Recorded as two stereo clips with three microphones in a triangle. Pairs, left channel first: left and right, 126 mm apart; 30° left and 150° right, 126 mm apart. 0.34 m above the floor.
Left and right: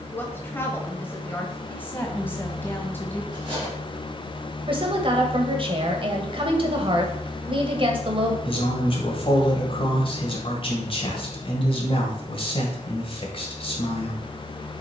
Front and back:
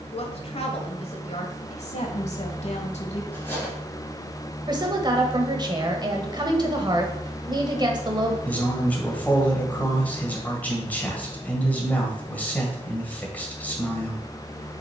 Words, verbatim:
What travel in visit the arts? He sat himself down to do. Priscilla got up from her chair and, coming to the hearth, leaned against the low... His arms were folded across his arching chest, and his mouth was set in a fixed smile.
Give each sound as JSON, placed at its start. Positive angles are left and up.
{"t": 0.1, "sound": "a woman speaking", "azimuth_deg": 20, "distance_m": 1.4}
{"t": 1.7, "sound": "a woman speaking", "azimuth_deg": 20, "distance_m": 1.7}
{"t": 3.3, "sound": "cutlery clinking", "azimuth_deg": -40, "distance_m": 3.0}
{"t": 4.7, "sound": "a woman speaking", "azimuth_deg": -110, "distance_m": 1.3}
{"t": 8.4, "sound": "a man speaking", "azimuth_deg": 105, "distance_m": 1.7}